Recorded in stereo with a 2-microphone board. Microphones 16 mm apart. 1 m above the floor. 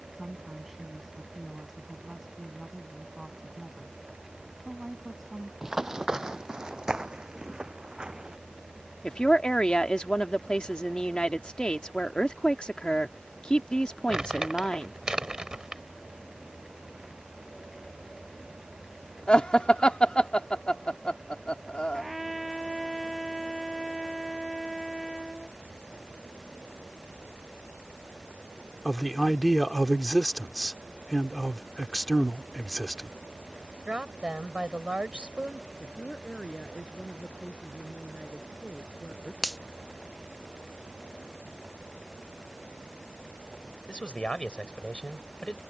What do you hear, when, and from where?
0.1 s a woman speaking: 15° right (ahead or behind)
5.6 s running footsteps: 25° right (ahead or behind); by 8.4 s 50° right (ahead or behind)
9.0 s a woman speaking: 65° left (ahead or behind)
14.1 s crumpling: 45° right (ahead or behind)
19.3 s laughter: 75° left (ahead or behind)
21.9 s a trumpet: 10° right (ahead or behind)
28.9 s a man speaking: 30° left (ahead or behind)
33.9 s a woman speaking: 85° right
35.8 s a woman speaking: 70° left (ahead or behind)
39.4 s a finger snap: 15° right (ahead or behind)
43.9 s a man speaking: 80° left